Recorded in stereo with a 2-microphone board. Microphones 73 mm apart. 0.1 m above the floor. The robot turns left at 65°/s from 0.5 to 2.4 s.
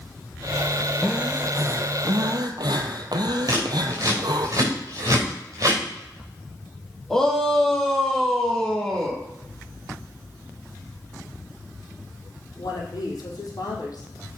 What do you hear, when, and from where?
1.0 s breathing: 5° right, 1.2 m; by 4.5 s 95° right, 1.2 m
3.5 s scissors: 45° right (ahead or behind), 5 m
7.1 s a shout: 10° left (ahead or behind), 3 m
12.6 s a woman speaking: 60° left (ahead or behind), 3.5 m